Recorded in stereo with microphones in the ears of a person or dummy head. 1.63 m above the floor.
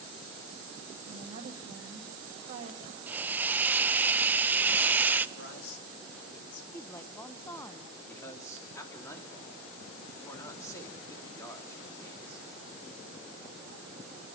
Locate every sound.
1.1 s a woman speaking: 40° right (ahead or behind), 3 m
3.1 s a hiss: 10° right (ahead or behind), 0.5 m
5.4 s a man speaking: 80° left, 4 m
6.7 s a woman speaking: 10° left (ahead or behind), 1.2 m
8.1 s a man speaking: 15° left (ahead or behind), 3.5 m